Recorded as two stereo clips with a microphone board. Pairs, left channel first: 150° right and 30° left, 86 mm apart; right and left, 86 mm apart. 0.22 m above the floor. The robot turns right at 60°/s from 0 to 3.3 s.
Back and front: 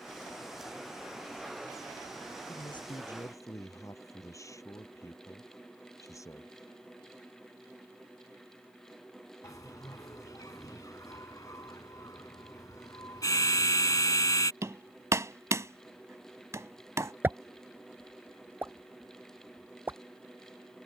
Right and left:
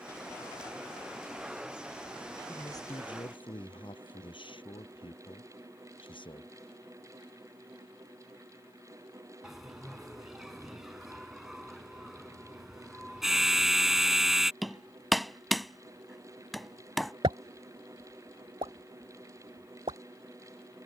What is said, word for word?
"It must be dreadfully hot for the shore people," she said.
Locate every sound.
2.5 s a man speaking: 150° right; by 6.5 s 100° right
9.4 s a bell: 175° left
14.6 s hammering: straight ahead
17.2 s a pop: 95° left